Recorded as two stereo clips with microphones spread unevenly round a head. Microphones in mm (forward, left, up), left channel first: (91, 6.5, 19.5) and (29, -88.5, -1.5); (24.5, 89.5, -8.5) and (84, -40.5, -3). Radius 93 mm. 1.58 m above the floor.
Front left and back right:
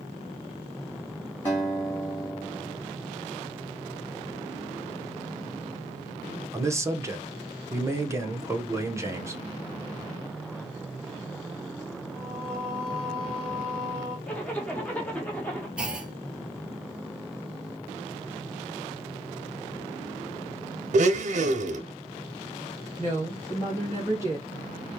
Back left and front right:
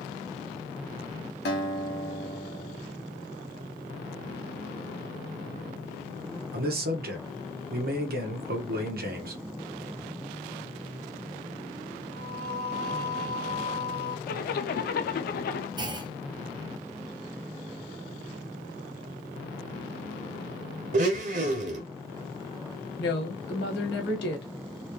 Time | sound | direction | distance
1.4 | a guitar | 135° left | 1.6 m
6.5 | a man speaking | 55° right | 1.2 m
12.1 | singing | 120° left | 1.6 m
14.3 | a zipper | 135° left | 0.5 m
15.8 | a clunk | 35° right | 0.9 m
20.9 | a blender | 110° right | 0.7 m
23.0 | a woman speaking | 130° left | 1.6 m